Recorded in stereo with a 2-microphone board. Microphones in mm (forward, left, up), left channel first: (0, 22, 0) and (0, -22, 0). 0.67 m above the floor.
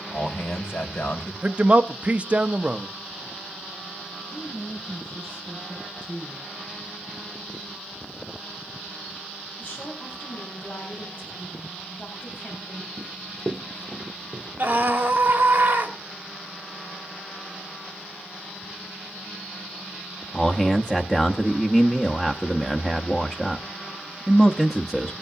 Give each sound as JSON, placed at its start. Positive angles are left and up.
{"t": 0.1, "sound": "a man speaking", "side_deg": 75, "distance_m": 3.5}
{"t": 1.4, "sound": "a man speaking", "side_deg": -30, "distance_m": 0.6}
{"t": 4.3, "sound": "a woman speaking", "side_deg": 35, "distance_m": 8.0}
{"t": 9.6, "sound": "a woman speaking", "side_deg": 35, "distance_m": 4.0}
{"t": 13.0, "sound": "running footsteps", "side_deg": -45, "distance_m": 0.9}
{"t": 14.6, "sound": "a scream", "side_deg": -45, "distance_m": 2.5}
{"t": 20.3, "sound": "a man speaking", "side_deg": 15, "distance_m": 0.7}